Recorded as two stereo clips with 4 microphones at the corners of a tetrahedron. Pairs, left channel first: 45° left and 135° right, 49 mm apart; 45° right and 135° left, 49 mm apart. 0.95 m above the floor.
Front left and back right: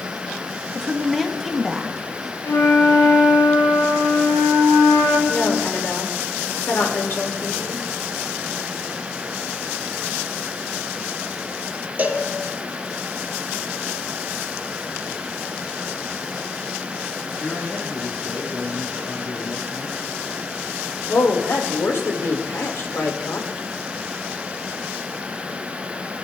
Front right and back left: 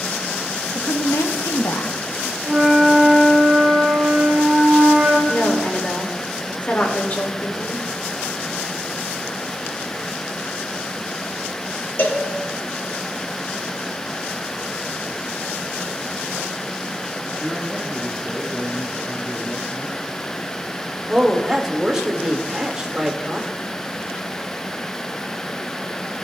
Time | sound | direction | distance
0.8 | a woman speaking | 45° right | 1.1 m
2.4 | a flute | 55° left | 5 m
5.3 | a woman speaking | 10° left | 2 m
12.0 | a cowbell | 85° right | 1.6 m
17.4 | a man speaking | 35° left | 2.0 m
21.1 | a woman speaking | 60° left | 1.7 m